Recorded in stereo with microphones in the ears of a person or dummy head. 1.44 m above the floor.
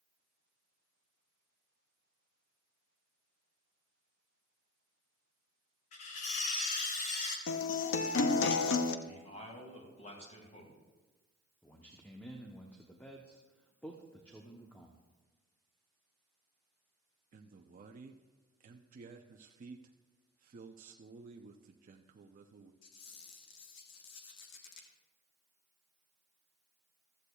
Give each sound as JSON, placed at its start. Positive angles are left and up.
{"t": 5.9, "sound": "cutlery clinking", "side_deg": 40, "distance_m": 1.0}
{"t": 7.5, "sound": "a guitar", "side_deg": 75, "distance_m": 0.8}
{"t": 9.1, "sound": "a man speaking", "side_deg": 35, "distance_m": 2.5}
{"t": 11.6, "sound": "a man speaking", "side_deg": 5, "distance_m": 0.8}
{"t": 17.3, "sound": "a man speaking", "side_deg": -50, "distance_m": 0.6}
{"t": 22.8, "sound": "a squeak", "side_deg": 60, "distance_m": 1.4}